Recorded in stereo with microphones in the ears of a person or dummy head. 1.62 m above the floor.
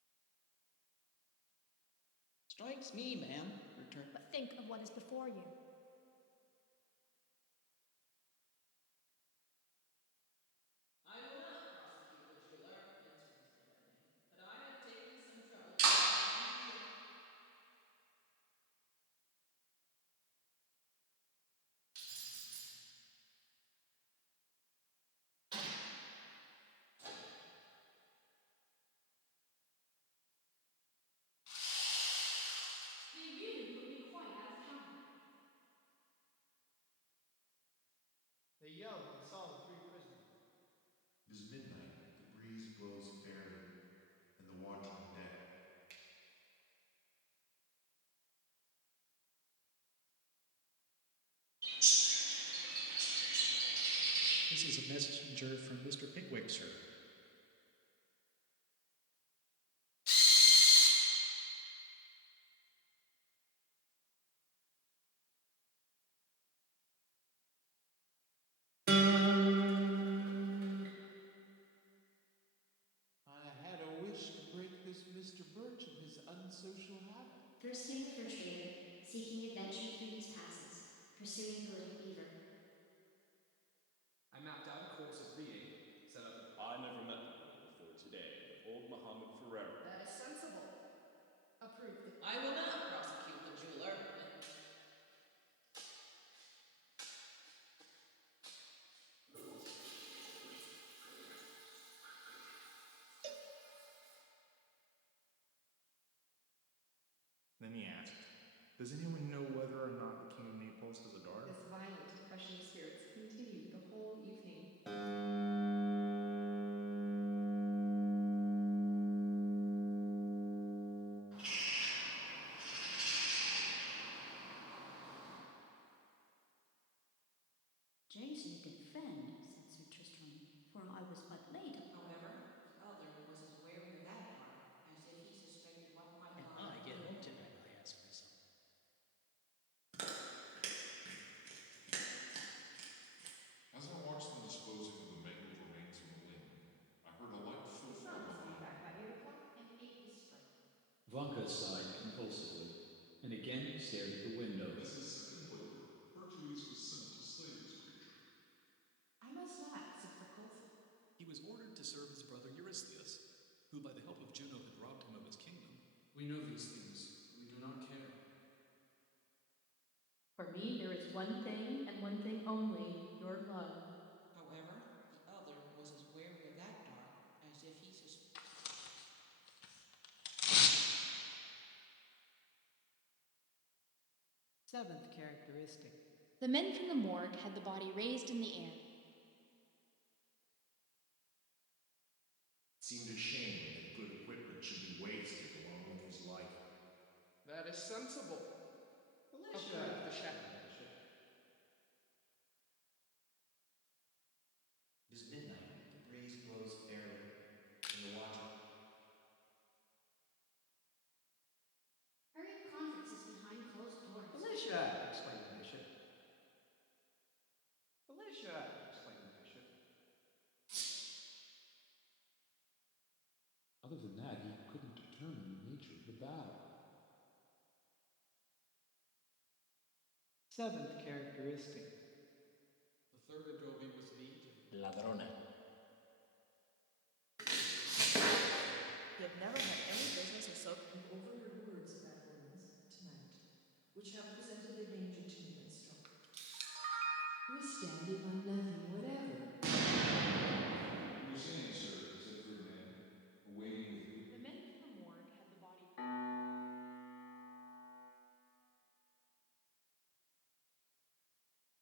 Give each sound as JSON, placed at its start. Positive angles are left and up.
{"t": 2.5, "sound": "a woman speaking", "side_deg": 40, "distance_m": 0.7}
{"t": 4.1, "sound": "a woman speaking", "side_deg": 80, "distance_m": 0.5}
{"t": 11.0, "sound": "a woman speaking", "side_deg": 35, "distance_m": 2.5}
{"t": 15.8, "sound": "a clap", "side_deg": -75, "distance_m": 3.5}
{"t": 21.9, "sound": "keys jangling", "side_deg": -50, "distance_m": 2.5}
{"t": 25.5, "sound": "a gunshot", "side_deg": -30, "distance_m": 1.1}
{"t": 27.0, "sound": "a microwave", "side_deg": -15, "distance_m": 3.5}
{"t": 31.5, "sound": "sawing", "side_deg": 70, "distance_m": 2.0}
{"t": 33.1, "sound": "a woman speaking", "side_deg": -10, "distance_m": 3.0}
{"t": 38.6, "sound": "a man speaking", "side_deg": 10, "distance_m": 1.2}
{"t": 41.3, "sound": "a man speaking", "side_deg": 65, "distance_m": 2.0}
{"t": 45.9, "sound": "a finger snap", "side_deg": -50, "distance_m": 1.1}
{"t": 51.6, "sound": "a bird", "side_deg": -20, "distance_m": 2.5}
{"t": 54.5, "sound": "a man speaking", "side_deg": -50, "distance_m": 0.9}
{"t": 60.1, "sound": "a drill", "side_deg": 50, "distance_m": 1.6}
{"t": 68.9, "sound": "a guitar", "side_deg": -50, "distance_m": 1.1}
{"t": 73.3, "sound": "a woman speaking", "side_deg": -20, "distance_m": 1.1}
{"t": 77.6, "sound": "a woman speaking", "side_deg": 60, "distance_m": 1.5}
{"t": 84.3, "sound": "a man speaking", "side_deg": -55, "distance_m": 1.0}
{"t": 86.6, "sound": "a man speaking", "side_deg": -20, "distance_m": 1.2}
{"t": 89.8, "sound": "a woman speaking", "side_deg": -60, "distance_m": 1.0}
{"t": 92.2, "sound": "a woman speaking", "side_deg": -40, "distance_m": 2.0}
{"t": 94.4, "sound": "breathing", "side_deg": -20, "distance_m": 1.2}
{"t": 99.3, "sound": "a toilet flushing", "side_deg": -30, "distance_m": 3.0}
{"t": 103.2, "sound": "a cowbell", "side_deg": -35, "distance_m": 0.7}
{"t": 107.6, "sound": "a man speaking", "side_deg": -55, "distance_m": 0.6}
{"t": 111.4, "sound": "a woman speaking", "side_deg": -40, "distance_m": 1.8}
{"t": 114.9, "sound": "a piano", "side_deg": 0, "distance_m": 1.2}
{"t": 121.3, "sound": "a bird", "side_deg": -5, "distance_m": 3.5}
{"t": 128.1, "sound": "a woman speaking", "side_deg": 50, "distance_m": 0.8}
{"t": 131.9, "sound": "a woman speaking", "side_deg": -65, "distance_m": 3.0}
{"t": 136.4, "sound": "a man speaking", "side_deg": 60, "distance_m": 1.1}
{"t": 139.9, "sound": "chewing", "side_deg": -40, "distance_m": 1.3}
{"t": 143.7, "sound": "a man speaking", "side_deg": 45, "distance_m": 2.0}
{"t": 147.8, "sound": "a woman speaking", "side_deg": -30, "distance_m": 2.0}
{"t": 151.1, "sound": "a man speaking", "side_deg": -30, "distance_m": 0.7}
{"t": 154.8, "sound": "a man speaking", "side_deg": 65, "distance_m": 1.8}
{"t": 159.2, "sound": "a woman speaking", "side_deg": -75, "distance_m": 1.2}
{"t": 161.2, "sound": "a man speaking", "side_deg": -70, "distance_m": 0.8}
{"t": 166.1, "sound": "a man speaking", "side_deg": 60, "distance_m": 1.8}
{"t": 170.4, "sound": "a woman speaking", "side_deg": 15, "distance_m": 0.9}
{"t": 174.3, "sound": "a woman speaking", "side_deg": -35, "distance_m": 1.2}
{"t": 178.3, "sound": "tearing paper", "side_deg": 55, "distance_m": 0.7}
{"t": 184.7, "sound": "a man speaking", "side_deg": 65, "distance_m": 0.6}
{"t": 186.4, "sound": "a woman speaking", "side_deg": -25, "distance_m": 0.6}
{"t": 192.8, "sound": "a man speaking", "side_deg": -45, "distance_m": 1.4}
{"t": 197.4, "sound": "a woman speaking", "side_deg": 5, "distance_m": 1.3}
{"t": 199.3, "sound": "a man speaking", "side_deg": 25, "distance_m": 1.5}
{"t": 205.1, "sound": "a man speaking", "side_deg": -35, "distance_m": 3.0}
{"t": 207.4, "sound": "a camera shutter", "side_deg": 60, "distance_m": 0.5}
{"t": 212.3, "sound": "a woman speaking", "side_deg": -10, "distance_m": 1.6}
{"t": 214.3, "sound": "a man speaking", "side_deg": 65, "distance_m": 1.0}
{"t": 218.1, "sound": "a man speaking", "side_deg": -5, "distance_m": 1.0}
{"t": 220.7, "sound": "a squeak", "side_deg": -60, "distance_m": 1.9}
{"t": 223.8, "sound": "a man speaking", "side_deg": 30, "distance_m": 0.7}
{"t": 230.5, "sound": "a man speaking", "side_deg": 0, "distance_m": 0.8}
{"t": 233.1, "sound": "a man speaking", "side_deg": -65, "distance_m": 1.8}
{"t": 234.7, "sound": "a man speaking", "side_deg": 70, "distance_m": 0.6}
{"t": 237.4, "sound": "chopping", "side_deg": -20, "distance_m": 0.9}
{"t": 239.2, "sound": "a woman speaking", "side_deg": -75, "distance_m": 0.7}
{"t": 240.9, "sound": "a woman speaking", "side_deg": -40, "distance_m": 3.0}
{"t": 246.1, "sound": "a camera shutter", "side_deg": -35, "distance_m": 0.9}
{"t": 247.5, "sound": "a woman speaking", "side_deg": -25, "distance_m": 1.2}
{"t": 249.6, "sound": "an explosion", "side_deg": -55, "distance_m": 1.0}
{"t": 251.2, "sound": "a man speaking", "side_deg": 45, "distance_m": 2.0}
{"t": 254.3, "sound": "a woman speaking", "side_deg": 5, "distance_m": 1.2}
{"t": 256.0, "sound": "a piano", "side_deg": 60, "distance_m": 1.0}